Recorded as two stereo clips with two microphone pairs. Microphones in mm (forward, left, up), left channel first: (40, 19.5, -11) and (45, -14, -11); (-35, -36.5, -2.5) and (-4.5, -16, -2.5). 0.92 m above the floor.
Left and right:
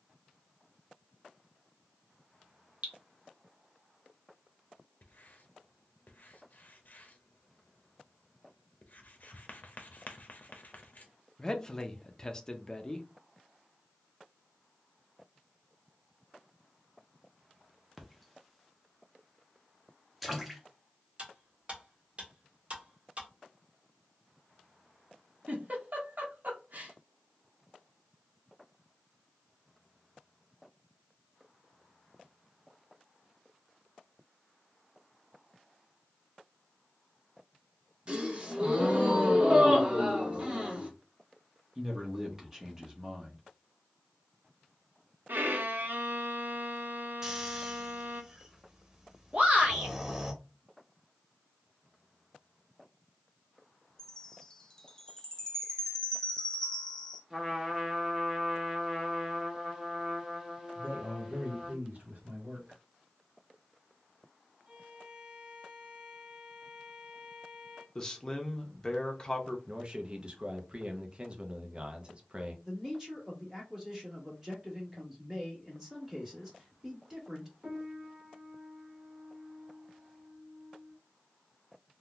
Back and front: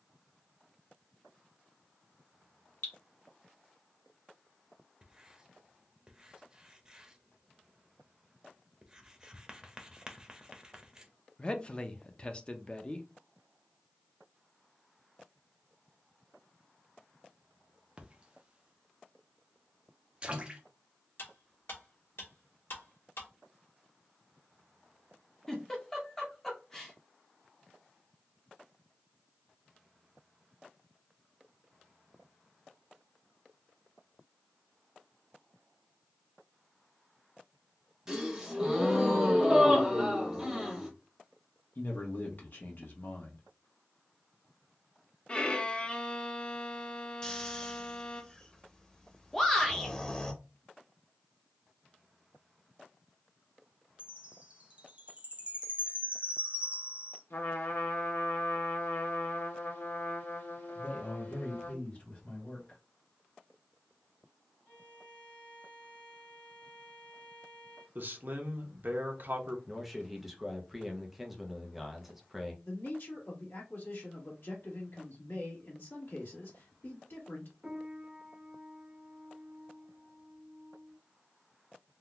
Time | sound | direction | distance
2.8 | dripping | 125° right | 1.2 m
5.0 | writing | 105° left | 0.7 m
11.4 | a man speaking | 165° left | 0.6 m
18.0 | a splash | 5° left | 0.8 m
21.2 | cutlery clinking | 130° right | 1.3 m
25.5 | a giggle | 70° right | 1.0 m
38.1 | a gasp | 35° right | 1.3 m
41.8 | a man speaking | 150° right | 1.2 m
45.3 | a violin | 85° right | 0.6 m
47.2 | snoring | 130° right | 0.7 m
49.3 | a shout | 70° right | 0.7 m
54.0 | a chime | 45° left | 0.8 m
57.3 | a trumpet | 155° right | 1.2 m
60.8 | a man speaking | 100° right | 1.4 m
64.7 | a violin | 125° right | 1.7 m
68.0 | a man speaking | 30° left | 0.9 m
69.7 | a man speaking | 50° right | 0.6 m
72.7 | a man speaking | 155° right | 1.9 m
77.6 | a piano | 30° right | 1.0 m